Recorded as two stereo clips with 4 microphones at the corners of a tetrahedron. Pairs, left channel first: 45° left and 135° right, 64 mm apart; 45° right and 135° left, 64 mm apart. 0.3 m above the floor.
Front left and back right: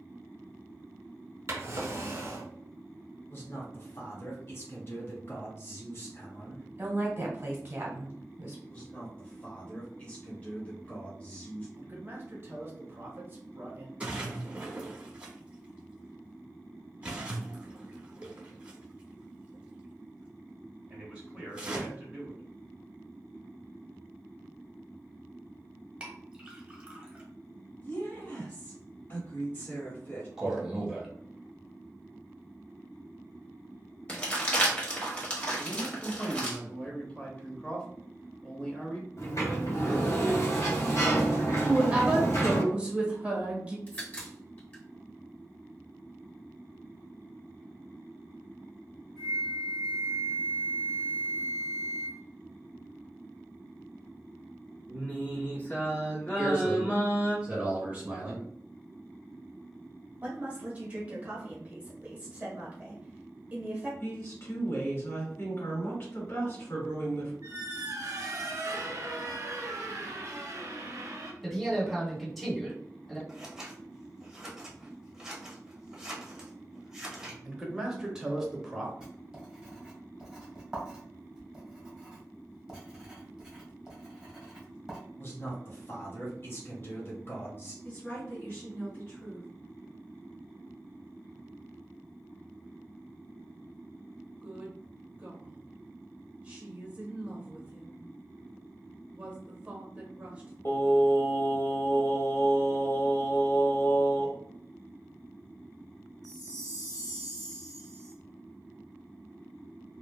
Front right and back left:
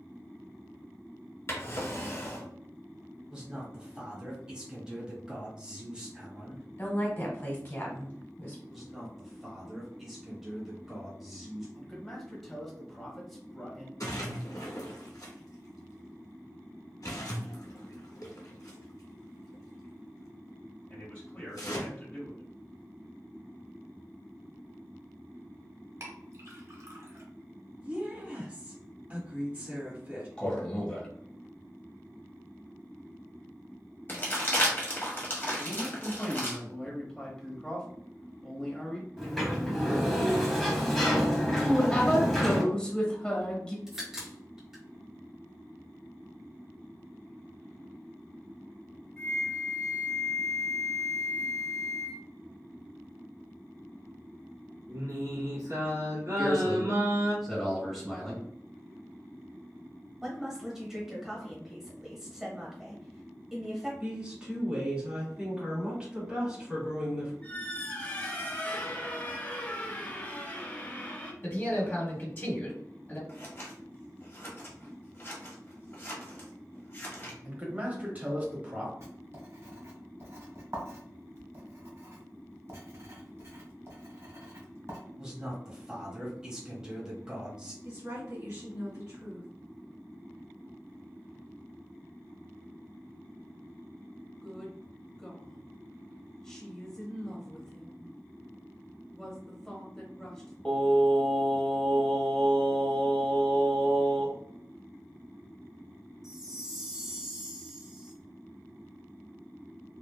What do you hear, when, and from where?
1.5 s a drawer: 90° right, 0.8 m
3.3 s a man speaking: 65° left, 1.3 m
6.8 s a woman speaking: 85° right, 1.3 m
8.7 s a man speaking: 55° left, 0.9 m
11.8 s a man speaking: 130° right, 1.0 m
14.0 s a splash: 65° right, 1.0 m
20.9 s a man speaking: 90° right, 1.7 m
26.0 s a clink: 155° left, 0.9 m
27.8 s a woman speaking: 85° left, 1.6 m
30.4 s a man speaking: 75° right, 0.9 m
34.1 s crumpling: 15° right, 1.1 m
35.6 s a man speaking: 10° left, 0.9 m
39.2 s a sliding door: 40° left, 1.0 m
41.6 s a woman speaking: 95° right, 0.9 m
43.9 s a crack: 60° left, 1.2 m
49.2 s a flute: 30° right, 1.5 m
54.9 s singing: 105° left, 1.7 m
56.4 s a man speaking: 145° right, 1.4 m
60.2 s a woman speaking: 155° right, 1.1 m
64.0 s a woman speaking: 70° left, 1.9 m
67.4 s a squeak: 105° right, 0.7 m
71.4 s a man speaking: 40° right, 1.9 m
73.3 s scissors: 55° right, 0.8 m
77.5 s a man speaking: 155° left, 0.9 m
79.0 s writing: 145° left, 1.3 m
85.2 s a man speaking: 60° left, 1.3 m
87.8 s a woman speaking: 105° left, 1.6 m
94.4 s a woman speaking: 110° right, 1.0 m
100.7 s singing: 20° left, 0.7 m
106.2 s a chime: 55° left, 0.6 m